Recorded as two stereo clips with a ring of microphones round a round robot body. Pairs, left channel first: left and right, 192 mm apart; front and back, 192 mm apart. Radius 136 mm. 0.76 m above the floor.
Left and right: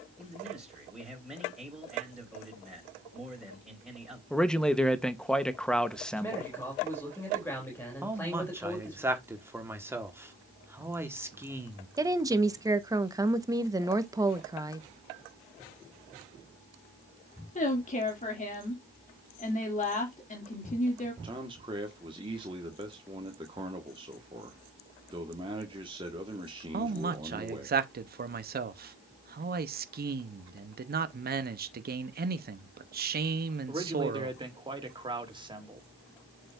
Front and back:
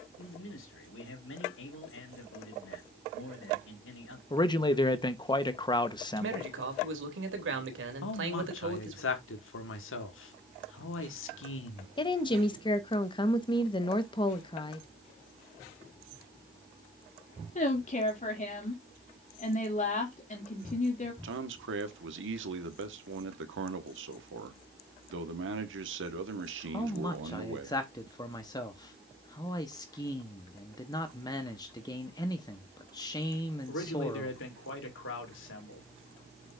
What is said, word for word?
In the ministry, we have many able and devoted men, more than in any other. Originally, there had been quite a crowd assembled. Meryakov was looking at the ground again and How playing with the much I toy with his exacted for myself. How I schemed. Get in, Jimmy Scarecrow, and come with me to the North Pole, he cried. I don't care for him. And they laughed and continued their... Tom's craft was easily the best one at the carnival so far, though the managers said other machines How were on the way. How much I exacted for myself. How I schemed and did not manage to gain anything but shame and Originally, sorrow. There had been quite a crowd assembled.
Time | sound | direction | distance
0.2 | a man speaking | 5° right | 4.5 m
4.3 | a man speaking | 10° left | 0.9 m
6.2 | a man speaking | 170° left | 3 m
8.0 | a man speaking | 10° right | 1.5 m
12.0 | a woman speaking | 35° right | 1.0 m
17.6 | a woman speaking | 45° left | 2 m
21.2 | a man speaking | 160° right | 1.3 m
26.7 | a man speaking | 70° right | 0.8 m
33.7 | a man speaking | 25° right | 3 m